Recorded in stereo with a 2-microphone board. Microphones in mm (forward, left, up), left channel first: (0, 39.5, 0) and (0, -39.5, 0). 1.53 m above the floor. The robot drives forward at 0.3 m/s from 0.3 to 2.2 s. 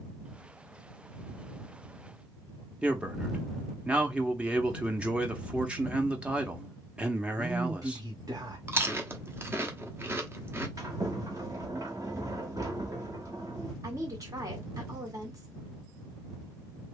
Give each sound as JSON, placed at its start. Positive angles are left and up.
{"t": 2.8, "sound": "a man speaking", "side_deg": -15, "distance_m": 0.9}
{"t": 7.3, "sound": "a man speaking", "side_deg": -45, "distance_m": 0.9}
{"t": 8.7, "sound": "chewing", "side_deg": -30, "distance_m": 0.8}
{"t": 10.8, "sound": "a sliding door", "side_deg": -40, "distance_m": 1.5}
{"t": 13.8, "sound": "a woman speaking", "side_deg": -45, "distance_m": 1.7}